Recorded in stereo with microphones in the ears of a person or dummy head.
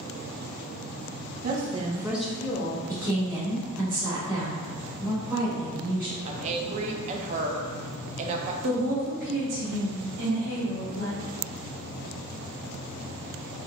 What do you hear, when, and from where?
1.4 s a woman speaking: 50° right (ahead or behind), 1.1 m; by 2.8 s 35° left (ahead or behind), 1.1 m
2.9 s a woman speaking: 20° right (ahead or behind), 1.6 m
6.2 s a woman speaking: 40° right (ahead or behind), 0.6 m
8.6 s a woman speaking: 60° right (ahead or behind), 1.3 m